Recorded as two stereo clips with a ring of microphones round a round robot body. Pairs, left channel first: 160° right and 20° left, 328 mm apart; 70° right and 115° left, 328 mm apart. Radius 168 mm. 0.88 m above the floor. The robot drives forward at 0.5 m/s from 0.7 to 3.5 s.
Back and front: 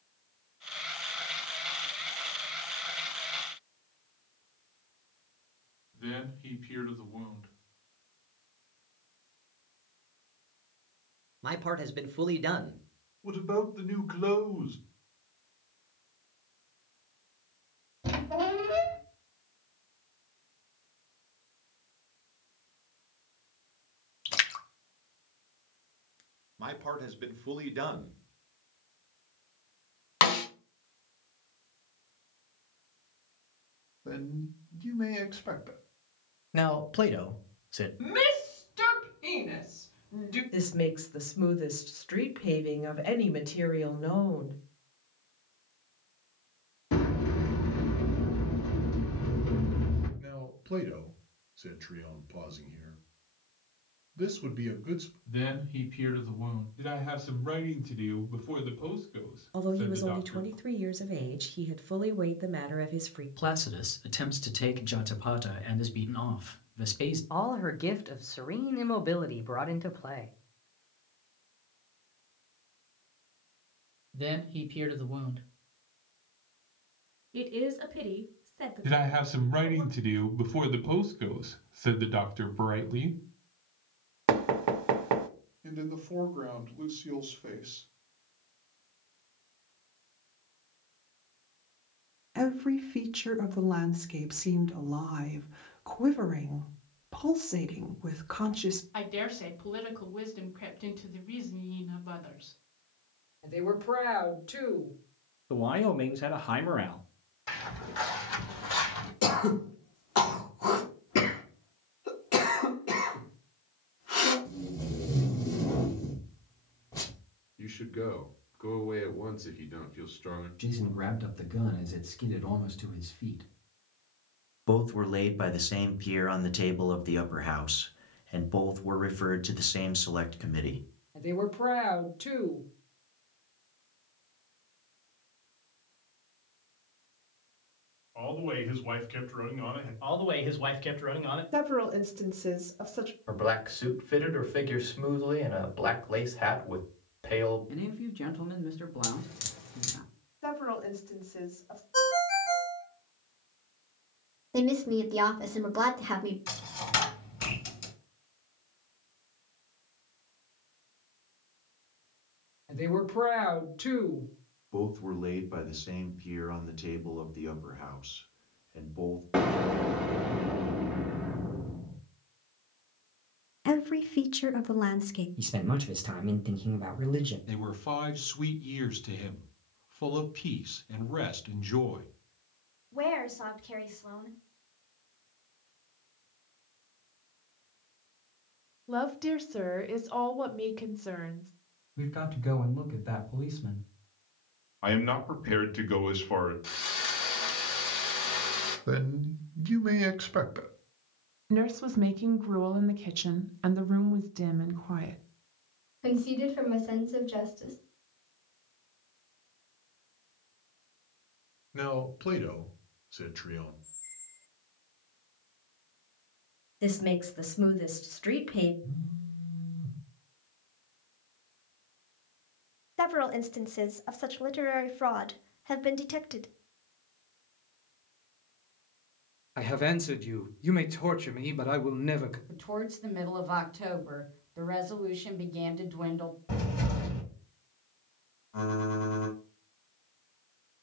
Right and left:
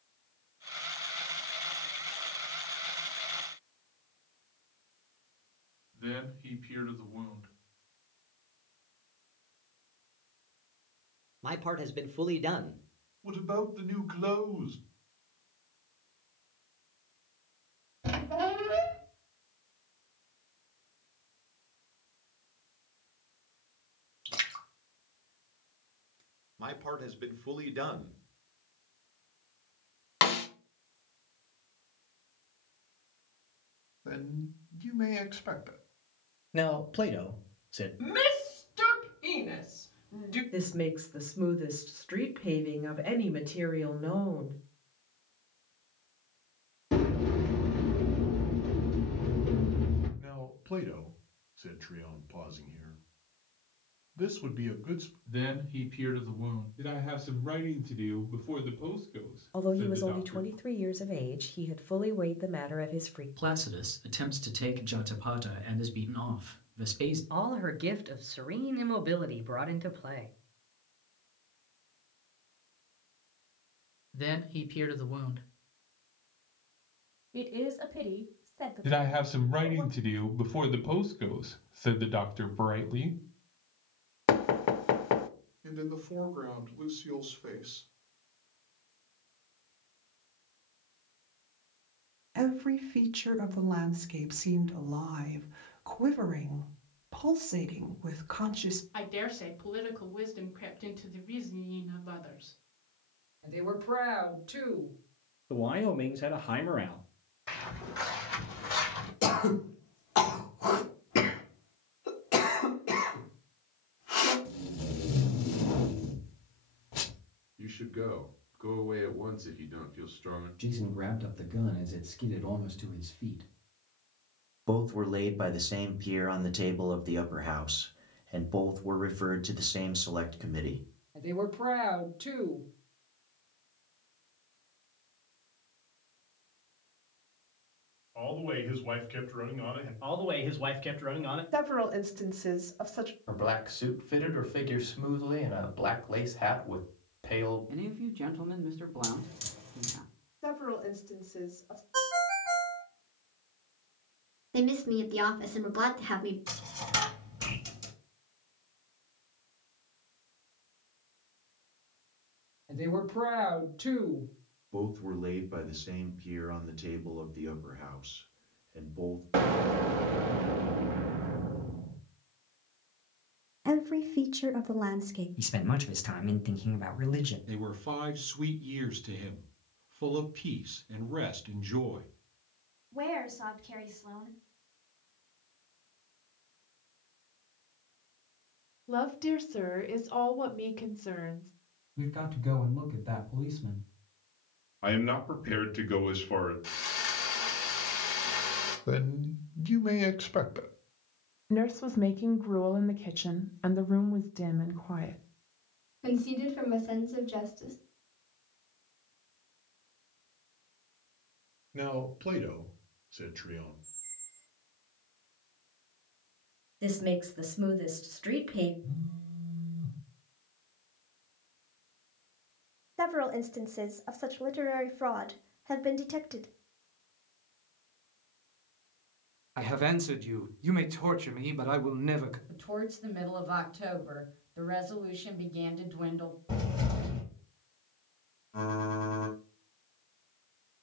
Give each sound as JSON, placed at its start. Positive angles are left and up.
{"t": 5.9, "sound": "a man speaking", "azimuth_deg": 155, "distance_m": 1.9}
{"t": 11.4, "sound": "a man speaking", "azimuth_deg": 55, "distance_m": 0.6}
{"t": 13.2, "sound": "a man speaking", "azimuth_deg": 120, "distance_m": 1.3}
{"t": 18.0, "sound": "a squeak", "azimuth_deg": 100, "distance_m": 1.2}
{"t": 24.2, "sound": "a splash", "azimuth_deg": -170, "distance_m": 0.6}
{"t": 26.6, "sound": "a man speaking", "azimuth_deg": 70, "distance_m": 0.7}
{"t": 30.2, "sound": "a snare drum", "azimuth_deg": -125, "distance_m": 1.0}
{"t": 34.0, "sound": "a man speaking", "azimuth_deg": -80, "distance_m": 1.2}
{"t": 36.5, "sound": "a man speaking", "azimuth_deg": -140, "distance_m": 0.7}
{"t": 38.0, "sound": "a shout", "azimuth_deg": -115, "distance_m": 1.6}
{"t": 40.5, "sound": "a woman speaking", "azimuth_deg": -160, "distance_m": 1.3}
{"t": 46.9, "sound": "a sliding door", "azimuth_deg": -155, "distance_m": 2.0}
{"t": 50.2, "sound": "a man speaking", "azimuth_deg": 35, "distance_m": 1.0}
{"t": 55.3, "sound": "a man speaking", "azimuth_deg": -160, "distance_m": 1.6}
{"t": 56.8, "sound": "a man speaking", "azimuth_deg": -165, "distance_m": 1.8}
{"t": 59.5, "sound": "a woman speaking", "azimuth_deg": 10, "distance_m": 0.6}
{"t": 63.4, "sound": "a man speaking", "azimuth_deg": 155, "distance_m": 0.9}
{"t": 67.3, "sound": "a man speaking", "azimuth_deg": 130, "distance_m": 0.6}
{"t": 74.1, "sound": "a man speaking", "azimuth_deg": -45, "distance_m": 0.6}
{"t": 77.3, "sound": "a woman speaking", "azimuth_deg": 35, "distance_m": 0.9}
{"t": 78.8, "sound": "a man speaking", "azimuth_deg": 20, "distance_m": 0.7}
{"t": 84.3, "sound": "knocking", "azimuth_deg": -20, "distance_m": 0.5}
{"t": 85.6, "sound": "a woman speaking", "azimuth_deg": 80, "distance_m": 1.0}
{"t": 92.3, "sound": "a woman speaking", "azimuth_deg": 110, "distance_m": 0.9}
{"t": 98.9, "sound": "a woman speaking", "azimuth_deg": -115, "distance_m": 1.5}
{"t": 103.4, "sound": "a woman speaking", "azimuth_deg": 155, "distance_m": 2.0}
{"t": 105.5, "sound": "a man speaking", "azimuth_deg": -125, "distance_m": 0.5}
{"t": 107.5, "sound": "footsteps", "azimuth_deg": -155, "distance_m": 2.5}
{"t": 109.2, "sound": "throat clearing", "azimuth_deg": -115, "distance_m": 1.3}
{"t": 114.5, "sound": "tape being pulled", "azimuth_deg": -75, "distance_m": 0.6}
{"t": 117.6, "sound": "a man speaking", "azimuth_deg": 165, "distance_m": 1.8}
{"t": 120.6, "sound": "a man speaking", "azimuth_deg": -160, "distance_m": 1.7}
{"t": 124.7, "sound": "a man speaking", "azimuth_deg": -175, "distance_m": 0.9}
{"t": 131.2, "sound": "a woman speaking", "azimuth_deg": 165, "distance_m": 0.9}
{"t": 138.2, "sound": "a man speaking", "azimuth_deg": -150, "distance_m": 2.5}
{"t": 140.0, "sound": "a man speaking", "azimuth_deg": -165, "distance_m": 1.4}
{"t": 141.5, "sound": "a woman speaking", "azimuth_deg": 95, "distance_m": 0.8}
{"t": 143.3, "sound": "a man speaking", "azimuth_deg": -145, "distance_m": 2.0}
{"t": 147.7, "sound": "a man speaking", "azimuth_deg": 150, "distance_m": 1.0}
{"t": 149.0, "sound": "dripping", "azimuth_deg": -175, "distance_m": 1.2}
{"t": 150.4, "sound": "a woman speaking", "azimuth_deg": -150, "distance_m": 2.0}
{"t": 151.9, "sound": "a ringtone", "azimuth_deg": 130, "distance_m": 1.0}
{"t": 154.5, "sound": "a woman speaking", "azimuth_deg": 95, "distance_m": 1.0}
{"t": 156.5, "sound": "a dropped coin", "azimuth_deg": -170, "distance_m": 2.0}
{"t": 162.7, "sound": "a woman speaking", "azimuth_deg": -170, "distance_m": 1.6}
{"t": 164.7, "sound": "a man speaking", "azimuth_deg": 170, "distance_m": 1.7}
{"t": 169.3, "sound": "an explosion", "azimuth_deg": 110, "distance_m": 0.6}
{"t": 173.7, "sound": "a woman speaking", "azimuth_deg": -170, "distance_m": 0.5}
{"t": 175.4, "sound": "a man speaking", "azimuth_deg": -50, "distance_m": 0.9}
{"t": 177.5, "sound": "a man speaking", "azimuth_deg": 160, "distance_m": 0.8}
{"t": 182.9, "sound": "a woman speaking", "azimuth_deg": 175, "distance_m": 1.8}
{"t": 188.9, "sound": "a woman speaking", "azimuth_deg": -70, "distance_m": 0.6}
{"t": 192.0, "sound": "a man speaking", "azimuth_deg": -175, "distance_m": 2.0}
{"t": 194.8, "sound": "a man speaking", "azimuth_deg": -130, "distance_m": 1.1}
{"t": 196.6, "sound": "sawing", "azimuth_deg": -120, "distance_m": 1.3}
{"t": 198.9, "sound": "a man speaking", "azimuth_deg": -5, "distance_m": 0.5}
{"t": 201.5, "sound": "a woman speaking", "azimuth_deg": 15, "distance_m": 0.6}
{"t": 206.0, "sound": "a woman speaking", "azimuth_deg": -145, "distance_m": 2.5}
{"t": 211.7, "sound": "a man speaking", "azimuth_deg": 175, "distance_m": 1.0}
{"t": 213.8, "sound": "a squeak", "azimuth_deg": -150, "distance_m": 2.5}
{"t": 216.8, "sound": "a woman speaking", "azimuth_deg": 165, "distance_m": 1.4}
{"t": 218.8, "sound": "a phone buzzing", "azimuth_deg": -105, "distance_m": 1.3}
{"t": 223.0, "sound": "a woman speaking", "azimuth_deg": -170, "distance_m": 0.6}
{"t": 229.6, "sound": "a man speaking", "azimuth_deg": 140, "distance_m": 0.6}
{"t": 232.5, "sound": "a woman speaking", "azimuth_deg": 65, "distance_m": 1.1}
{"t": 236.5, "sound": "a cupboard door", "azimuth_deg": -170, "distance_m": 2.0}
{"t": 238.5, "sound": "typing on a keyboard", "azimuth_deg": -135, "distance_m": 2.0}